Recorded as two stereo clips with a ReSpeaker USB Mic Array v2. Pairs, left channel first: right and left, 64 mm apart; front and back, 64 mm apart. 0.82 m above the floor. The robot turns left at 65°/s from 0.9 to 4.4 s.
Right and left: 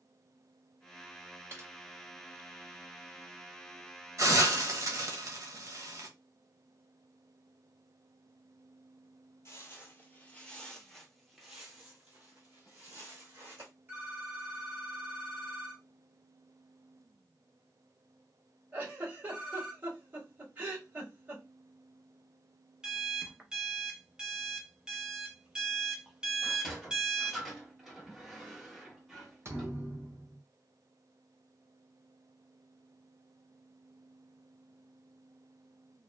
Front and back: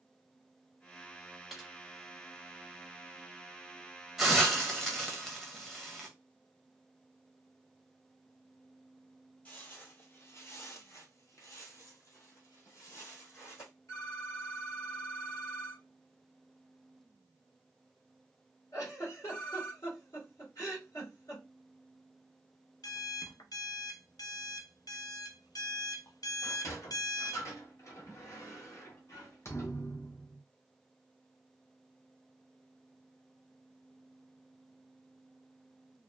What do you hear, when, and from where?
1.5 s typing on a keyboard: 100° left, 1.0 m; by 1.7 s 85° left, 1.0 m
4.2 s a hiss: 95° left, 1.0 m; by 6.1 s 80° left, 1.0 m
9.4 s footsteps: 55° right, 1.2 m; by 13.7 s 40° left, 2 m
13.9 s a phone ringing: 35° left, 1.6 m
18.7 s a giggle: 30° left, 1.9 m
22.8 s an alarm clock: 10° left, 0.6 m
26.4 s a sliding door: 5° left, 1.2 m
29.4 s a thud: 45° left, 0.9 m